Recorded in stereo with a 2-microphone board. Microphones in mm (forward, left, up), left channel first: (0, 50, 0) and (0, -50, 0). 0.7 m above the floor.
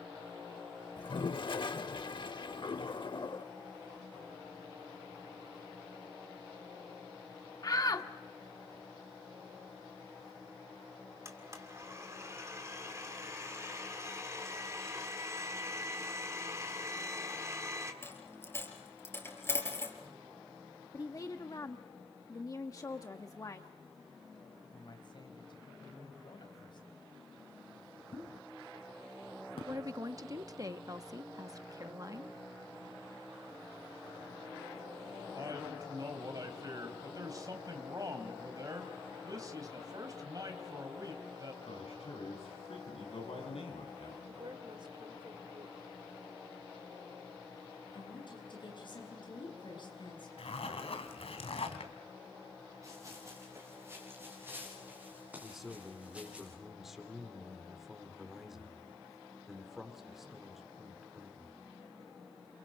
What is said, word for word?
But he laid it around the nearing shoulder of his wife. What are we going to do today, Elsie? Asked Caroline. I don't know what I fear, but there's something wrong over there. This is the first night for a week that those tourists frequently go by the name. I wanted to get you something to eat first, please. Silver waves of home serenely on the far horizon, and the frosty stars point brightly.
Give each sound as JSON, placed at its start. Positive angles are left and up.
{"t": 1.0, "sound": "a toilet flushing", "side_deg": 55, "distance_m": 0.7}
{"t": 7.6, "sound": "a shout", "side_deg": 40, "distance_m": 1.6}
{"t": 11.2, "sound": "a blender", "side_deg": -30, "distance_m": 2.5}
{"t": 18.0, "sound": "a dropped coin", "side_deg": 25, "distance_m": 4.0}
{"t": 20.9, "sound": "a woman speaking", "side_deg": 35, "distance_m": 1.1}
{"t": 24.6, "sound": "a man speaking", "side_deg": 50, "distance_m": 4.5}
{"t": 28.1, "sound": "a pop", "side_deg": 65, "distance_m": 6.0}
{"t": 29.7, "sound": "a woman speaking", "side_deg": -35, "distance_m": 0.8}
{"t": 35.3, "sound": "a man speaking", "side_deg": -35, "distance_m": 3.5}
{"t": 41.6, "sound": "a man speaking", "side_deg": 80, "distance_m": 7.5}
{"t": 44.3, "sound": "a woman speaking", "side_deg": -55, "distance_m": 2.5}
{"t": 47.9, "sound": "a woman speaking", "side_deg": 55, "distance_m": 9.5}
{"t": 50.4, "sound": "a zipper", "side_deg": 80, "distance_m": 2.5}
{"t": 52.8, "sound": "running footsteps", "side_deg": -30, "distance_m": 7.5}
{"t": 55.4, "sound": "a man speaking", "side_deg": -5, "distance_m": 2.5}